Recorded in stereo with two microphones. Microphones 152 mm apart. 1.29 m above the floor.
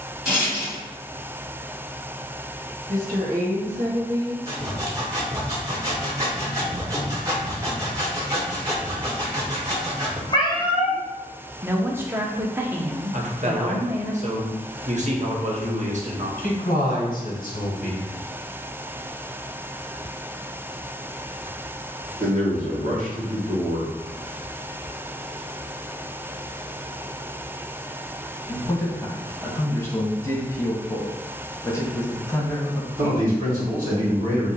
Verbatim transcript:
Mister Ames, I believe. No one struck with the hand. Uh, that way. So you see how it was. Julius did not. Keep quiet, said Sophie. Then there was a rush to the door. In point of fact, a thunderstorm did peal forth, but it was the thunder of... Some of these principles have even greater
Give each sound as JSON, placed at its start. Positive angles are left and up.
{"t": 0.2, "sound": "a rattle", "side_deg": -5, "distance_m": 1.7}
{"t": 2.9, "sound": "a woman speaking", "side_deg": -70, "distance_m": 1.3}
{"t": 4.5, "sound": "sawing", "side_deg": -20, "distance_m": 0.9}
{"t": 10.3, "sound": "a cat meowing", "side_deg": 30, "distance_m": 1.3}
{"t": 11.6, "sound": "a woman speaking", "side_deg": -15, "distance_m": 0.6}
{"t": 13.1, "sound": "a man speaking", "side_deg": -50, "distance_m": 0.9}
{"t": 16.4, "sound": "a man speaking", "side_deg": 65, "distance_m": 1.1}
{"t": 22.2, "sound": "a man speaking", "side_deg": -60, "distance_m": 1.2}
{"t": 28.5, "sound": "a man speaking", "side_deg": 20, "distance_m": 0.9}
{"t": 33.0, "sound": "a man speaking", "side_deg": -60, "distance_m": 1.4}